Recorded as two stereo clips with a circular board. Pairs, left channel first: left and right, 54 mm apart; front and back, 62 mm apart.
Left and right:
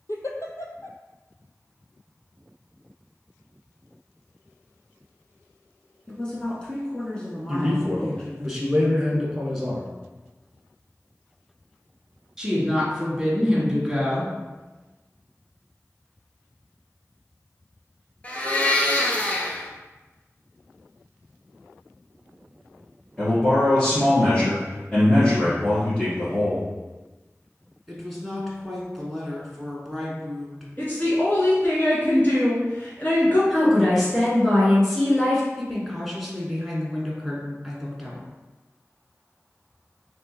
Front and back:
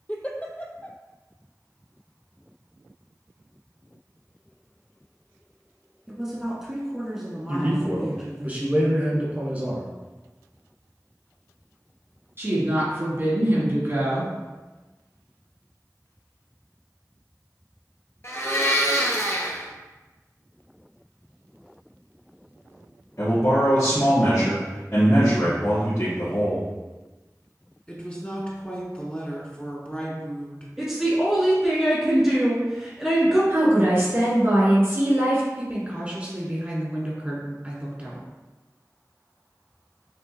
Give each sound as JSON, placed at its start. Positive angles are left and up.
{"t": 0.1, "sound": "a giggle", "azimuth_deg": 70, "distance_m": 0.6}
{"t": 6.1, "sound": "a woman speaking", "azimuth_deg": 110, "distance_m": 1.1}
{"t": 7.5, "sound": "a man speaking", "azimuth_deg": -165, "distance_m": 1.4}
{"t": 12.4, "sound": "a woman speaking", "azimuth_deg": -170, "distance_m": 2.0}
{"t": 18.2, "sound": "a blender", "azimuth_deg": 30, "distance_m": 0.8}
{"t": 23.2, "sound": "a man speaking", "azimuth_deg": 20, "distance_m": 2.0}
{"t": 27.9, "sound": "a woman speaking", "azimuth_deg": 5, "distance_m": 1.2}
{"t": 30.8, "sound": "a woman speaking", "azimuth_deg": 100, "distance_m": 1.3}
{"t": 33.5, "sound": "a woman speaking", "azimuth_deg": 175, "distance_m": 2.0}
{"t": 35.6, "sound": "a woman speaking", "azimuth_deg": 180, "distance_m": 1.2}